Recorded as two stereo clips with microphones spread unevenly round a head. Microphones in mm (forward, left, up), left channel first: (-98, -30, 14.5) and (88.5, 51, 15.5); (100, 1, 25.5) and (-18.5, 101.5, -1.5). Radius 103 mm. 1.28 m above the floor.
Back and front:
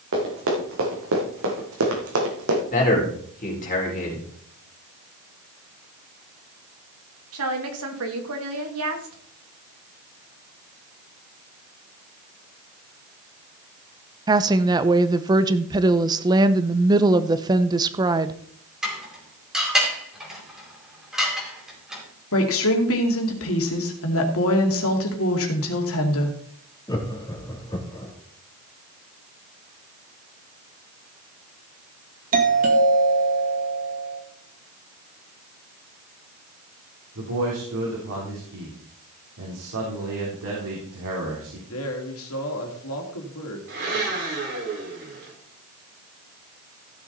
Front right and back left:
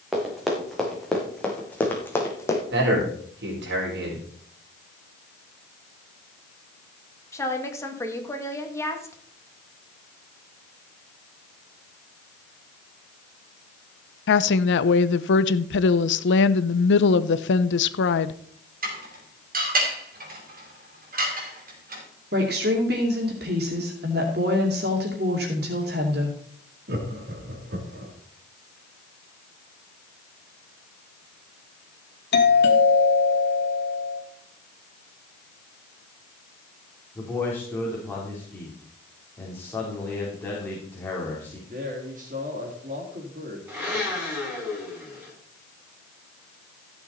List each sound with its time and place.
0.1 s running footsteps: 50° left, 4.5 m; by 2.6 s 25° left, 3 m
2.7 s a man speaking: 150° left, 4 m
7.3 s a woman speaking: 35° left, 2.5 m
14.3 s a woman speaking: 50° right, 0.6 m
18.8 s dishes clattering: 110° left, 4.5 m
22.3 s a woman speaking: 175° right, 2.5 m
26.9 s laughter: 130° left, 3 m
32.3 s a doorbell: 30° right, 2 m
37.1 s a man speaking: 35° left, 3.5 m
41.7 s a man speaking: 170° right, 2.5 m
43.7 s a blender: 60° left, 8.5 m